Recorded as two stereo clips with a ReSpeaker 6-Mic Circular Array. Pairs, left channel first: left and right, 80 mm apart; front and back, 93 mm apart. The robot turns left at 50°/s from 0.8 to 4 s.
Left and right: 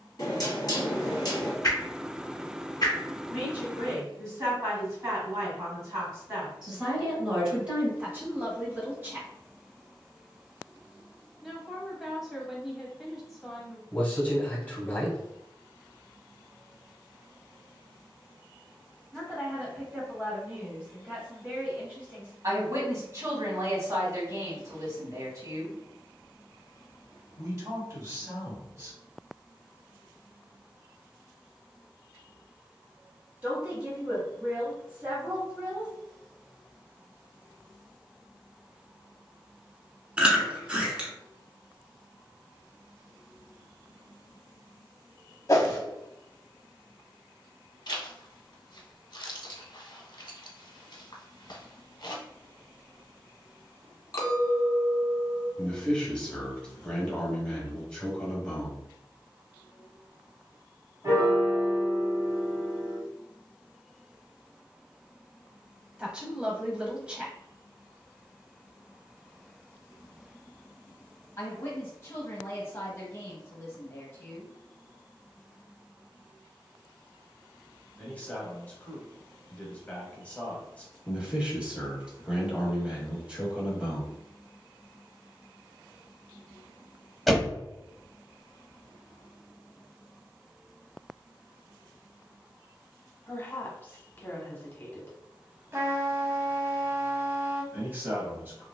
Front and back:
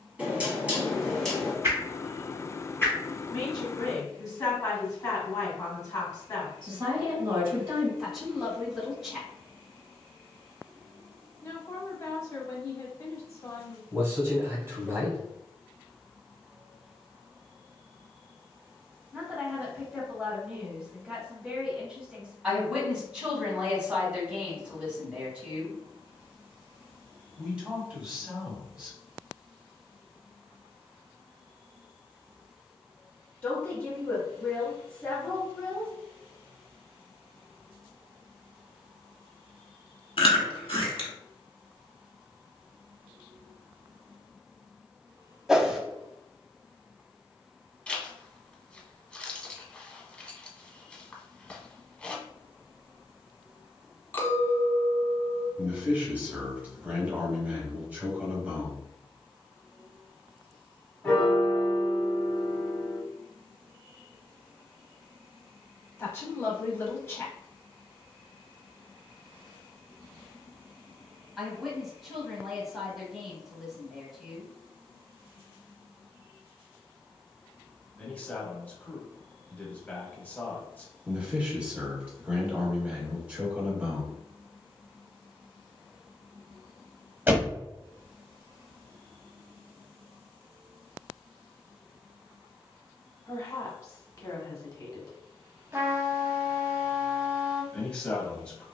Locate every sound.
0.2 s knocking: 110° left, 1.1 m; by 1.5 s 70° left, 1.1 m
1.6 s a whoosh: 125° left, 1.2 m; by 3.0 s 60° left, 1.2 m
3.3 s a woman speaking: 10° right, 1.8 m; by 6.5 s 45° right, 1.8 m
6.6 s a woman speaking: 155° right, 1.5 m
8.0 s a woman speaking: 100° right, 1.4 m
11.4 s a woman speaking: 5° right, 1.0 m
13.9 s a man speaking: 140° left, 1.4 m
19.1 s a woman speaking: 120° right, 1.3 m
22.4 s a woman speaking: 110° right, 1.9 m
27.4 s a man speaking: 105° right, 1.8 m
33.4 s a woman speaking: 55° right, 1.7 m
40.2 s chewing: 15° right, 0.9 m
45.5 s a whoosh: 100° left, 0.6 m
47.9 s a zipper: 75° left, 0.6 m
54.1 s a clink: 60° left, 0.7 m
55.6 s a man speaking: 150° left, 1.2 m
61.0 s a piano: 75° right, 1.6 m
66.0 s a woman speaking: 25° right, 1.0 m
71.4 s a woman speaking: 90° left, 1.1 m
78.0 s a man speaking: 45° left, 1.0 m
81.0 s a man speaking: 140° right, 1.1 m
87.3 s a door slam: straight behind, 0.7 m
93.3 s a woman speaking: 35° left, 1.3 m
95.7 s a trumpet: 130° right, 0.7 m
97.7 s a man speaking: 65° right, 1.0 m